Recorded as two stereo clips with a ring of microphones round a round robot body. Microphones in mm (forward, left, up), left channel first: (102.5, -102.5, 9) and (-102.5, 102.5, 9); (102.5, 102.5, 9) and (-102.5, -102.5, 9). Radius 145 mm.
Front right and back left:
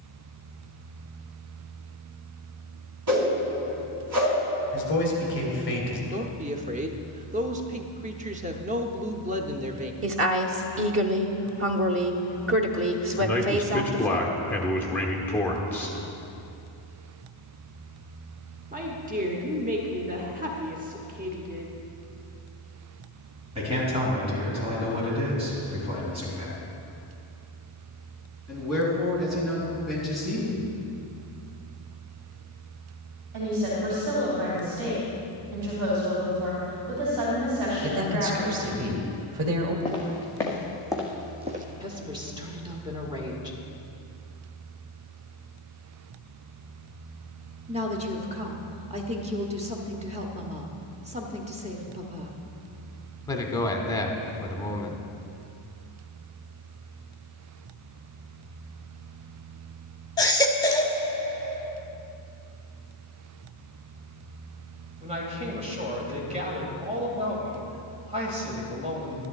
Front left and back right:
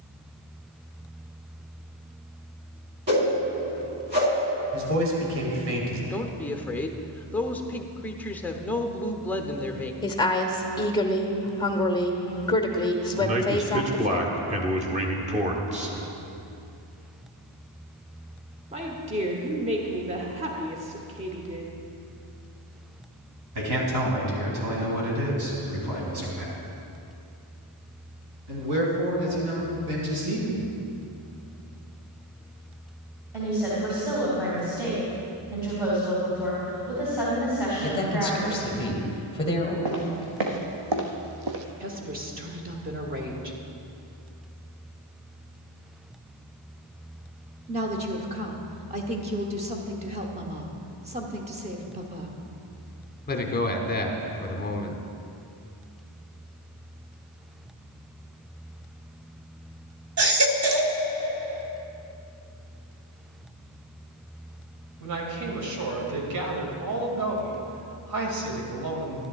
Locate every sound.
3.1 s a whoosh: 170° left, 4 m
4.7 s a man speaking: 90° right, 2 m
6.1 s a woman speaking: 120° left, 0.7 m
10.0 s a woman speaking: 115° left, 1.0 m
13.2 s a man speaking: 120° right, 1.1 m
18.7 s a woman speaking: 175° left, 1.1 m
23.6 s a man speaking: 155° right, 4 m
28.5 s a man speaking: 135° right, 4 m
33.3 s a woman speaking: 150° left, 3 m
37.8 s a man speaking: 115° left, 1.8 m
39.9 s footsteps: 120° right, 2.5 m; by 41.6 s 165° right, 1.1 m
41.8 s a woman speaking: 165° right, 1.3 m
47.7 s a woman speaking: straight behind, 1.2 m
53.3 s a man speaking: 25° left, 0.9 m
60.2 s a baby crying: 120° right, 0.9 m
65.0 s a man speaking: 160° right, 2 m